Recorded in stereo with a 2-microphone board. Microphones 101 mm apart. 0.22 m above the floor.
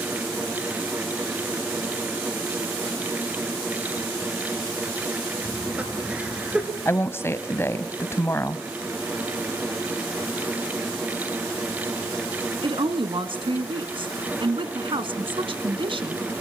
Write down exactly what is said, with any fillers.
I won't say it today, but tomorrow. It only wants three weeks, and with the house in such condition,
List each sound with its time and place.
5.5 s laughter: 10° right (ahead or behind), 3 m
6.8 s a woman speaking: 25° left (ahead or behind), 1.0 m
12.6 s a woman speaking: 60° right (ahead or behind), 1.8 m